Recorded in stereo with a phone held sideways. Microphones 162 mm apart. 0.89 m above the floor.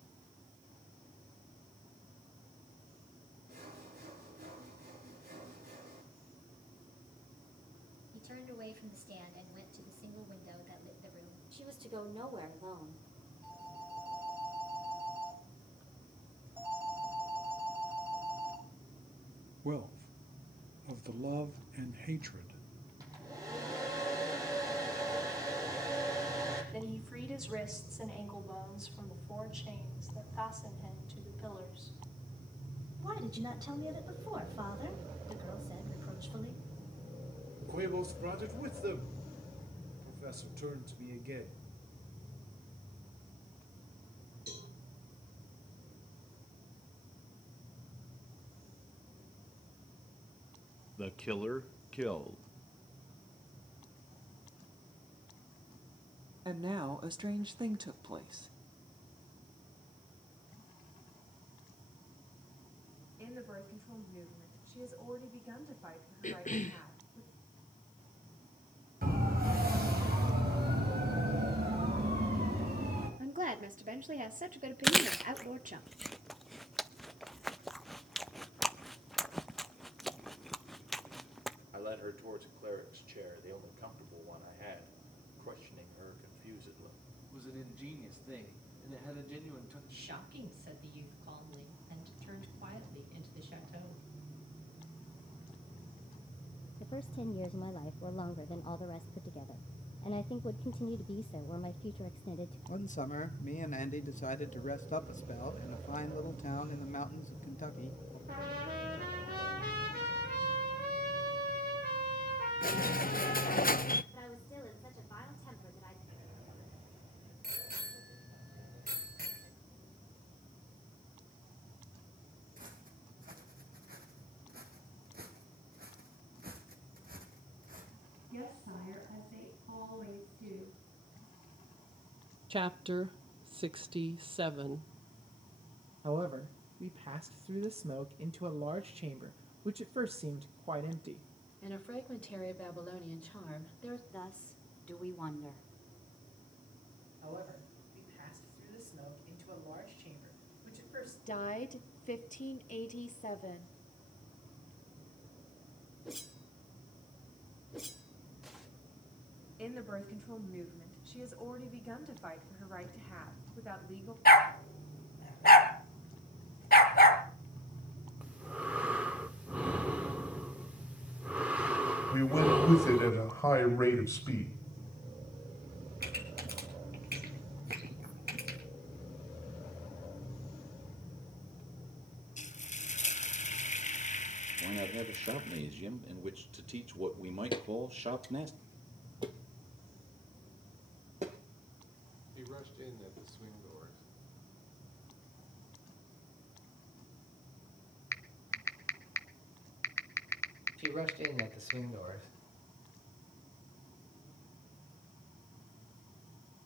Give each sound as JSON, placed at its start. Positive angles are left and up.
{"t": 3.5, "sound": "sawing", "side_deg": -80, "distance_m": 8.5}
{"t": 8.1, "sound": "a woman speaking", "side_deg": -70, "distance_m": 5.5}
{"t": 11.5, "sound": "a woman speaking", "side_deg": -35, "distance_m": 3.5}
{"t": 13.4, "sound": "a phone ringing", "side_deg": -10, "distance_m": 7.0}
{"t": 19.6, "sound": "a man speaking", "side_deg": -70, "distance_m": 1.2}
{"t": 23.0, "sound": "a hair dryer", "side_deg": -20, "distance_m": 4.5}
{"t": 26.7, "sound": "a woman speaking", "side_deg": -5, "distance_m": 7.0}
{"t": 33.0, "sound": "a woman speaking", "side_deg": -25, "distance_m": 4.5}
{"t": 37.6, "sound": "a man speaking", "side_deg": -75, "distance_m": 3.0}
{"t": 44.5, "sound": "a cowbell", "side_deg": -80, "distance_m": 8.5}
{"t": 51.0, "sound": "a man speaking", "side_deg": 5, "distance_m": 1.1}
{"t": 56.5, "sound": "a woman speaking", "side_deg": -30, "distance_m": 1.4}
{"t": 63.2, "sound": "a woman speaking", "side_deg": -15, "distance_m": 5.0}
{"t": 66.2, "sound": "a cough", "side_deg": 50, "distance_m": 0.7}
{"t": 69.0, "sound": "a siren", "side_deg": -65, "distance_m": 4.5}
{"t": 73.2, "sound": "a woman speaking", "side_deg": -55, "distance_m": 2.0}
{"t": 74.8, "sound": "chewing", "side_deg": 0, "distance_m": 0.6}
{"t": 81.7, "sound": "a man speaking", "side_deg": -70, "distance_m": 3.5}
{"t": 87.3, "sound": "a man speaking", "side_deg": -10, "distance_m": 6.5}
{"t": 89.9, "sound": "a woman speaking", "side_deg": -80, "distance_m": 6.5}
{"t": 96.8, "sound": "a woman speaking", "side_deg": 35, "distance_m": 0.6}
{"t": 102.7, "sound": "a man speaking", "side_deg": 50, "distance_m": 1.1}
{"t": 108.3, "sound": "a trumpet", "side_deg": -75, "distance_m": 7.0}
{"t": 112.6, "sound": "a squeak", "side_deg": 60, "distance_m": 0.7}
{"t": 114.1, "sound": "a woman speaking", "side_deg": 15, "distance_m": 3.0}
{"t": 116.1, "sound": "breathing", "side_deg": -40, "distance_m": 5.0}
{"t": 117.4, "sound": "a bicycle bell", "side_deg": -70, "distance_m": 3.0}
{"t": 122.6, "sound": "footsteps", "side_deg": -55, "distance_m": 3.0}
{"t": 128.3, "sound": "a woman speaking", "side_deg": -70, "distance_m": 9.5}
{"t": 132.5, "sound": "a woman speaking", "side_deg": -35, "distance_m": 0.8}
{"t": 136.0, "sound": "a man speaking", "side_deg": -40, "distance_m": 1.1}
{"t": 141.6, "sound": "a woman speaking", "side_deg": 10, "distance_m": 3.5}
{"t": 144.1, "sound": "a woman speaking", "side_deg": 5, "distance_m": 2.5}
{"t": 147.2, "sound": "a man speaking", "side_deg": -75, "distance_m": 8.0}
{"t": 151.3, "sound": "a woman speaking", "side_deg": 50, "distance_m": 1.5}
{"t": 156.1, "sound": "a whoosh", "side_deg": 0, "distance_m": 1.5}
{"t": 159.6, "sound": "a woman speaking", "side_deg": -5, "distance_m": 4.5}
{"t": 164.2, "sound": "a dog barking", "side_deg": 70, "distance_m": 2.0}
{"t": 168.2, "sound": "breathing", "side_deg": -10, "distance_m": 1.1}
{"t": 172.1, "sound": "a man speaking", "side_deg": 15, "distance_m": 3.5}
{"t": 176.0, "sound": "a pop", "side_deg": -80, "distance_m": 2.5}
{"t": 182.4, "sound": "frying", "side_deg": 50, "distance_m": 0.5}
{"t": 184.6, "sound": "a man speaking", "side_deg": -45, "distance_m": 2.0}
{"t": 187.5, "sound": "footsteps", "side_deg": 30, "distance_m": 0.9}
{"t": 192.3, "sound": "a man speaking", "side_deg": -25, "distance_m": 3.5}
{"t": 198.1, "sound": "typing on a keyboard", "side_deg": 15, "distance_m": 0.6}
{"t": 200.8, "sound": "a man speaking", "side_deg": -45, "distance_m": 5.0}